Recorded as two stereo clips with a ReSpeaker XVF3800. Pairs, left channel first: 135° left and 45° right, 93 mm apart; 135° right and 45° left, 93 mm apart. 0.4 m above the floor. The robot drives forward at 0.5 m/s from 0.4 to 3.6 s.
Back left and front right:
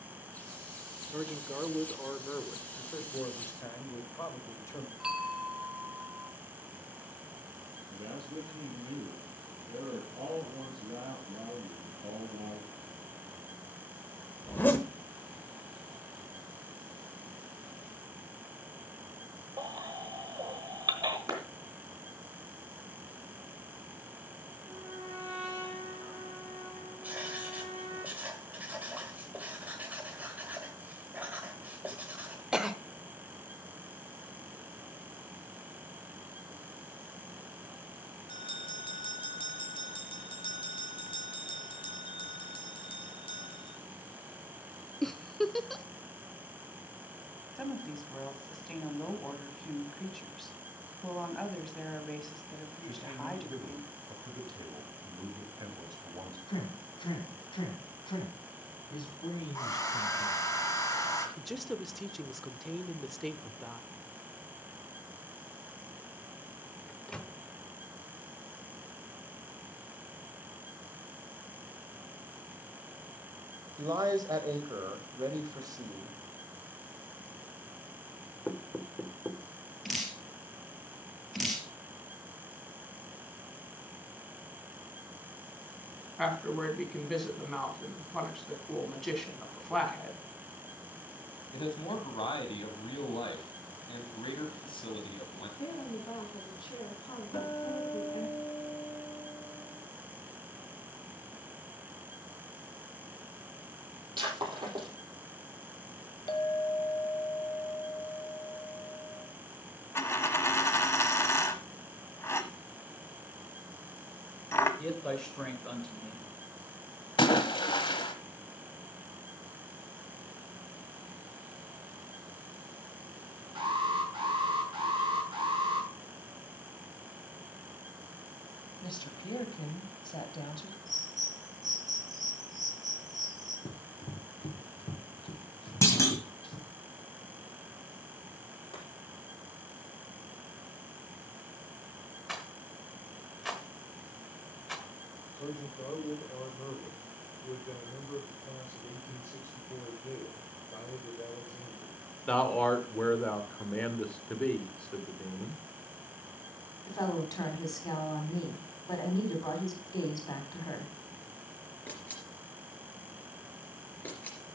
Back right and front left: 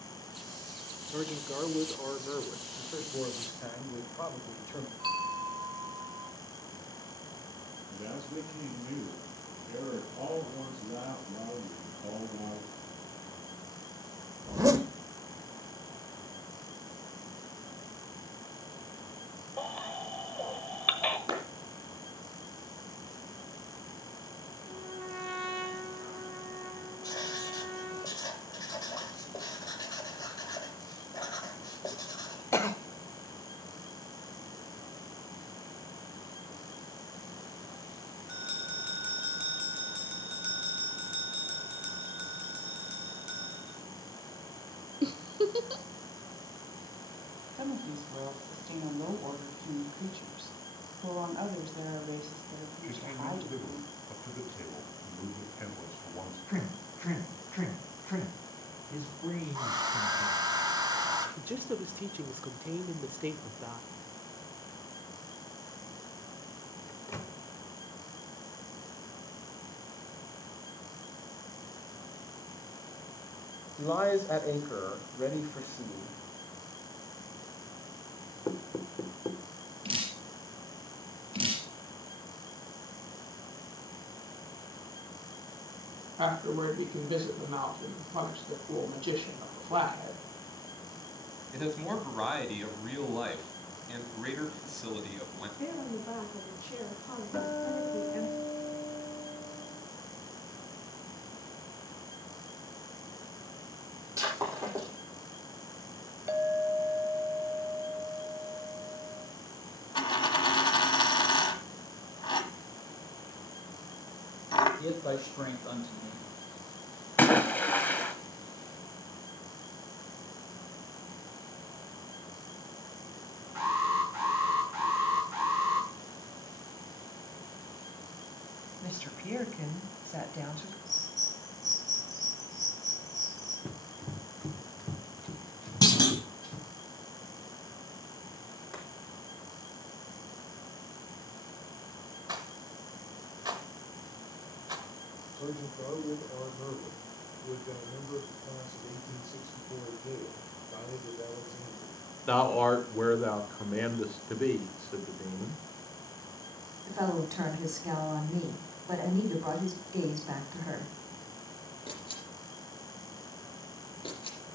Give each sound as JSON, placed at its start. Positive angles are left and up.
{"t": 1.1, "sound": "a man speaking", "azimuth_deg": -10, "distance_m": 0.8}
{"t": 2.8, "sound": "a man speaking", "azimuth_deg": 180, "distance_m": 1.5}
{"t": 5.0, "sound": "a bell", "azimuth_deg": 35, "distance_m": 1.0}
{"t": 7.9, "sound": "a man speaking", "azimuth_deg": -5, "distance_m": 6.0}
{"t": 14.4, "sound": "a zipper", "azimuth_deg": 75, "distance_m": 1.1}
{"t": 19.6, "sound": "a baby crying", "azimuth_deg": -65, "distance_m": 1.5}
{"t": 21.3, "sound": "a clap", "azimuth_deg": 5, "distance_m": 3.0}
{"t": 24.7, "sound": "a trumpet", "azimuth_deg": 30, "distance_m": 5.0}
{"t": 27.0, "sound": "writing", "azimuth_deg": -110, "distance_m": 1.8}
{"t": 32.5, "sound": "a cough", "azimuth_deg": -120, "distance_m": 1.2}
{"t": 38.3, "sound": "a bell", "azimuth_deg": 125, "distance_m": 2.0}
{"t": 45.0, "sound": "a giggle", "azimuth_deg": 50, "distance_m": 0.6}
{"t": 47.6, "sound": "a woman speaking", "azimuth_deg": 50, "distance_m": 2.0}
{"t": 52.8, "sound": "a man speaking", "azimuth_deg": -75, "distance_m": 2.5}
{"t": 56.5, "sound": "a man speaking", "azimuth_deg": 160, "distance_m": 4.0}
{"t": 59.5, "sound": "a hair dryer", "azimuth_deg": 85, "distance_m": 1.9}
{"t": 61.4, "sound": "a woman speaking", "azimuth_deg": 45, "distance_m": 0.8}
{"t": 66.9, "sound": "a microwave", "azimuth_deg": -150, "distance_m": 0.8}
{"t": 73.8, "sound": "a man speaking", "azimuth_deg": -75, "distance_m": 1.7}
{"t": 78.5, "sound": "knocking", "azimuth_deg": -150, "distance_m": 1.0}
{"t": 79.8, "sound": "dripping", "azimuth_deg": 45, "distance_m": 2.5}
{"t": 86.2, "sound": "a woman speaking", "azimuth_deg": 45, "distance_m": 3.5}
{"t": 91.5, "sound": "a man speaking", "azimuth_deg": 135, "distance_m": 2.5}
{"t": 95.6, "sound": "a woman speaking", "azimuth_deg": 165, "distance_m": 4.5}
{"t": 97.3, "sound": "a guitar", "azimuth_deg": 170, "distance_m": 5.0}
{"t": 104.2, "sound": "breaking glass", "azimuth_deg": -10, "distance_m": 6.5}
{"t": 106.3, "sound": "a clink", "azimuth_deg": 105, "distance_m": 1.4}
{"t": 110.0, "sound": "a dropped coin", "azimuth_deg": -165, "distance_m": 1.0}
{"t": 114.8, "sound": "a man speaking", "azimuth_deg": -145, "distance_m": 1.8}
{"t": 117.2, "sound": "a splash", "azimuth_deg": 155, "distance_m": 1.2}
{"t": 123.5, "sound": "an alarm", "azimuth_deg": -15, "distance_m": 6.5}
{"t": 128.8, "sound": "a woman speaking", "azimuth_deg": 155, "distance_m": 2.0}
{"t": 130.9, "sound": "a bird", "azimuth_deg": 0, "distance_m": 5.5}
{"t": 133.7, "sound": "running footsteps", "azimuth_deg": 130, "distance_m": 1.1}
{"t": 135.8, "sound": "a clunk", "azimuth_deg": -170, "distance_m": 2.0}
{"t": 138.7, "sound": "chopping", "azimuth_deg": 145, "distance_m": 5.0}
{"t": 142.3, "sound": "a rattle", "azimuth_deg": 45, "distance_m": 1.6}
{"t": 145.3, "sound": "a man speaking", "azimuth_deg": -170, "distance_m": 1.6}
{"t": 152.3, "sound": "a man speaking", "azimuth_deg": -175, "distance_m": 1.1}
{"t": 156.9, "sound": "a woman speaking", "azimuth_deg": 95, "distance_m": 3.5}
{"t": 161.9, "sound": "a camera shutter", "azimuth_deg": -150, "distance_m": 3.5}